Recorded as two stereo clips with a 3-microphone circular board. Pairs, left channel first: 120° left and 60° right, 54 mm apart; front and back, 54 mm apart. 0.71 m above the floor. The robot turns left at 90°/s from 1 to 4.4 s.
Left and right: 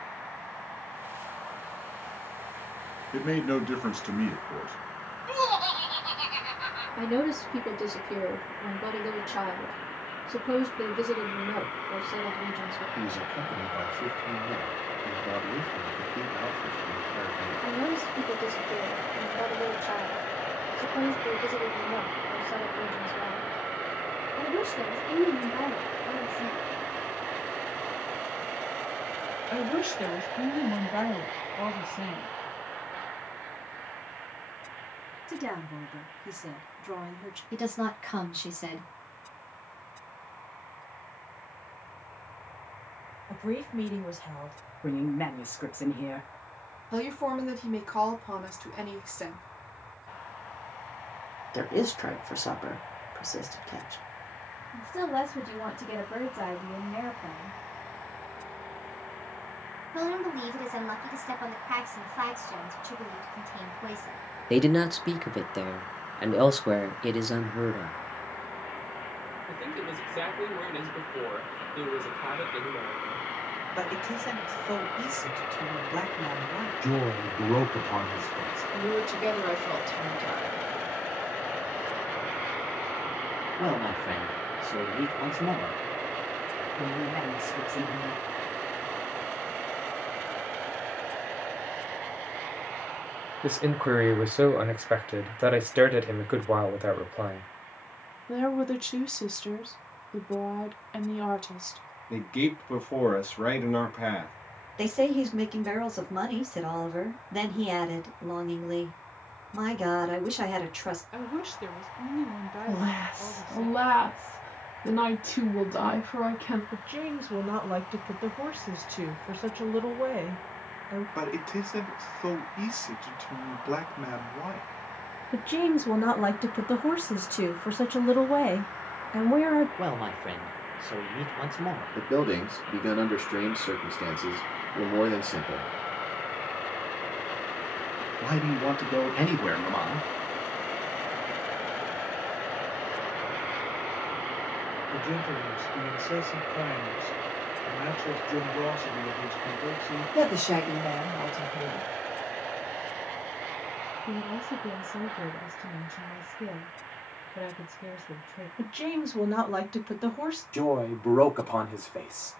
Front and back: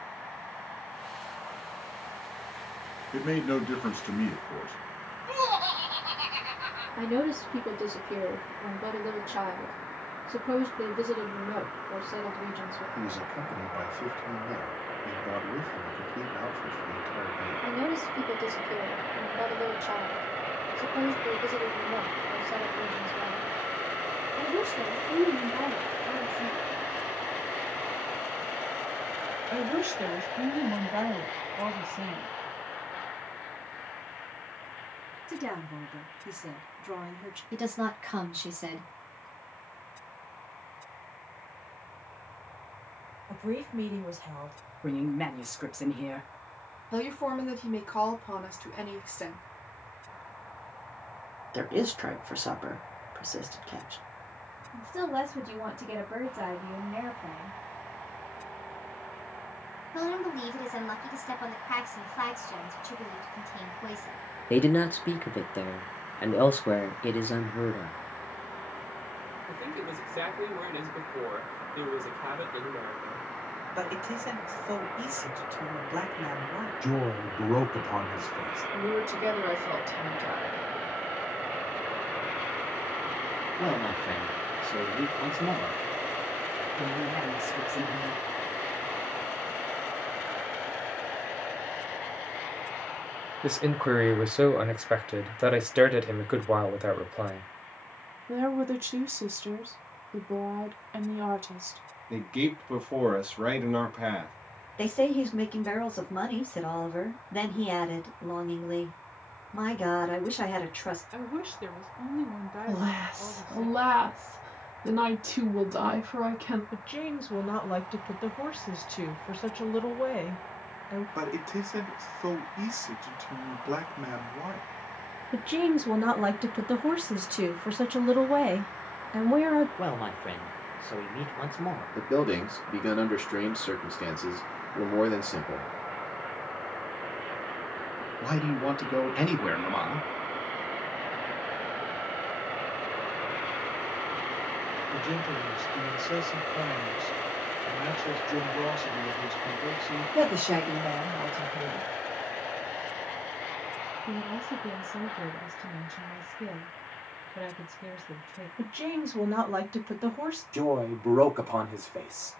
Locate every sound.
3.1 s a man speaking: 85° left, 0.8 m; by 4.8 s 25° right, 0.8 m
5.3 s laughter: 165° right, 2.0 m
7.0 s a woman speaking: 150° right, 1.8 m
12.9 s a man speaking: 170° left, 1.2 m
17.6 s a woman speaking: 165° left, 1.5 m
24.4 s a woman speaking: 155° left, 1.6 m
29.5 s a woman speaking: 175° right, 2 m
35.3 s a woman speaking: 125° right, 1.3 m
37.5 s a woman speaking: straight behind, 1.0 m
43.3 s a woman speaking: 175° right, 2 m
44.8 s a man speaking: 85° left, 0.7 m
46.9 s a woman speaking: 50° left, 1.4 m
51.5 s a woman speaking: 135° left, 1.1 m
54.7 s a woman speaking: 155° left, 2.0 m
59.9 s a woman speaking: 10° right, 1.3 m
64.5 s a man speaking: 25° left, 0.5 m
69.5 s a man speaking: 175° left, 2.5 m
73.8 s a man speaking: straight behind, 1.9 m
76.8 s a man speaking: 105° left, 1.5 m
78.7 s a woman speaking: 165° right, 3 m
83.6 s a man speaking: 40° left, 1.2 m
86.8 s a man speaking: 155° right, 1.9 m
93.4 s a man speaking: 115° right, 0.6 m
98.3 s a woman speaking: 170° right, 0.7 m
102.1 s a man speaking: 140° left, 0.9 m
104.8 s a woman speaking: 5° left, 1.0 m
111.1 s a woman speaking: 140° right, 0.7 m
112.7 s a woman speaking: 165° left, 0.9 m
116.7 s a woman speaking: 45° right, 0.7 m
121.2 s a man speaking: 175° right, 0.9 m
125.3 s a woman speaking: 140° left, 0.7 m
129.8 s a man speaking: 10° right, 0.6 m
131.9 s a man speaking: 65° left, 1.1 m
138.2 s a man speaking: 70° left, 0.8 m
144.9 s a man speaking: 85° left, 1.3 m
150.2 s a woman speaking: 165° left, 1.6 m
154.1 s a woman speaking: 70° left, 0.9 m
158.6 s a woman speaking: 165° right, 1.3 m
160.5 s a man speaking: 165° left, 1.5 m